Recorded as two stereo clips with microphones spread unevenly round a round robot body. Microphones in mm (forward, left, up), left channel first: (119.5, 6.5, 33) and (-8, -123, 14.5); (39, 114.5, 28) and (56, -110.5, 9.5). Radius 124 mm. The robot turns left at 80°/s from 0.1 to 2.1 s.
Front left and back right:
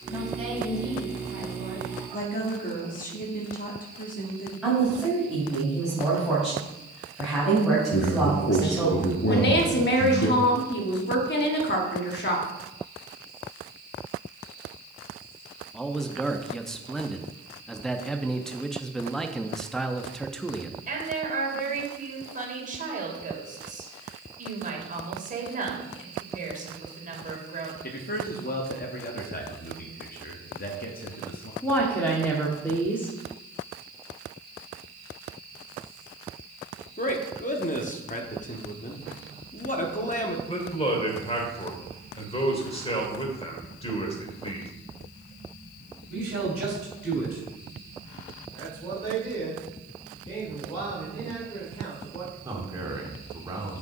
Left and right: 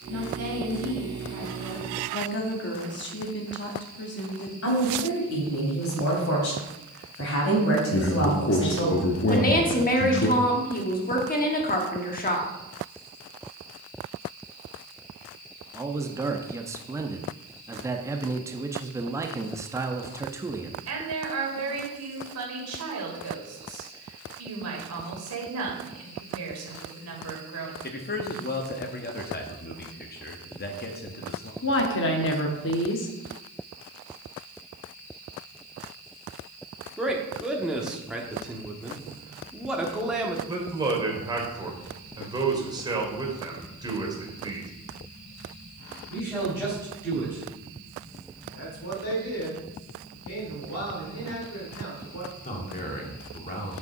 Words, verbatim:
Like other girls, she had been taught to presume that... On the third evening, he was more fortunate, for having worked in clocks until... When Nancy married Tom, he was working in a carpenter shop. All was dark, yet splendid, as that ebony to which has been likened the style of Tertullian. And there are very few funny child ghosts. You might almost say none in comparison with the number of grown... It refers as well to every other type of moving picture that gets into the small... Why could I never please? Great goodness, cried the Tin Woodman. What a calamity! Let blood in Hagthorpe, and those who sail with them do as they please. We shall just do it. That's what they did. Gave a wild and inaccurate account of what Tom Perry, around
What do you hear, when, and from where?
0.1 s a woman speaking: 55° right, 4.5 m; by 1.9 s 165° left, 4.5 m
2.1 s a woman speaking: 80° left, 1.6 m
4.6 s a woman speaking: 135° left, 3.5 m
7.9 s a man speaking: 70° left, 1.2 m
9.3 s a woman speaking: 50° left, 1.7 m
15.7 s a man speaking: 55° right, 0.6 m
20.9 s a woman speaking: 90° right, 2.5 m
27.8 s a man speaking: 65° left, 0.8 m
31.6 s a woman speaking: 130° left, 0.9 m
37.0 s a man speaking: straight ahead, 1.1 m
40.5 s a man speaking: 15° right, 2.5 m
46.1 s a man speaking: 175° left, 3.5 m
48.5 s a man speaking: 115° left, 2.5 m
52.5 s a man speaking: 155° left, 1.2 m